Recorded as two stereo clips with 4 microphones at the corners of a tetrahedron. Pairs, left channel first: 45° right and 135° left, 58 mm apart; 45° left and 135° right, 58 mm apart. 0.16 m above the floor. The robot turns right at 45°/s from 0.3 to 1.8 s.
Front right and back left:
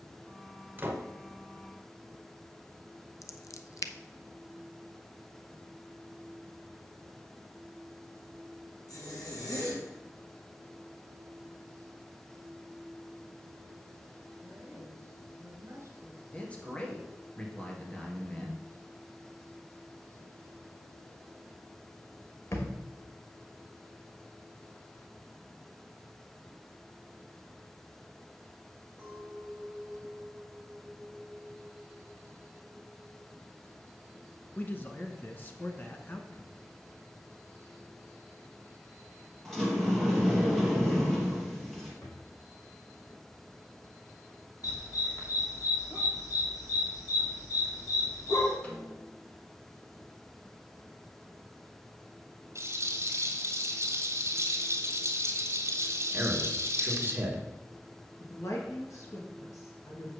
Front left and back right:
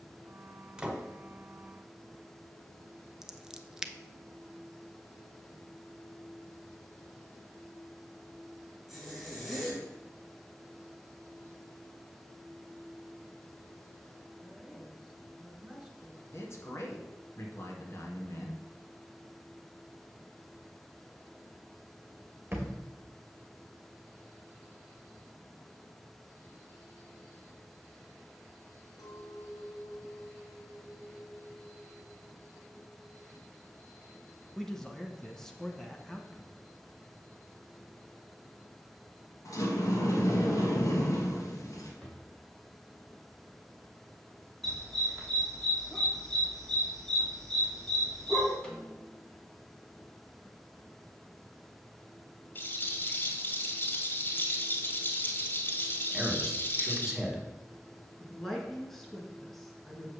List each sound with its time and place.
0.8 s a door slam: 160° left, 1.2 m; by 1.0 s 170° left, 1.2 m
3.2 s scissors: 55° right, 0.6 m
8.9 s a zipper: 45° right, 3 m
14.4 s a man speaking: 135° left, 2 m
16.3 s a man speaking: 20° left, 2 m
22.5 s a thud: 75° right, 2.5 m
29.0 s a clink: 50° left, 3 m
34.5 s a man speaking: 30° right, 1.2 m
39.5 s a sliding door: 40° left, 2 m
42.0 s a drawer: 30° right, 1.8 m
44.6 s a dog barking: 35° right, 3 m
48.6 s a snare drum: 10° right, 1.8 m
52.5 s a rattle: 95° left, 1.6 m
56.1 s a man speaking: 145° left, 1.5 m
58.2 s a woman speaking: 40° right, 2.5 m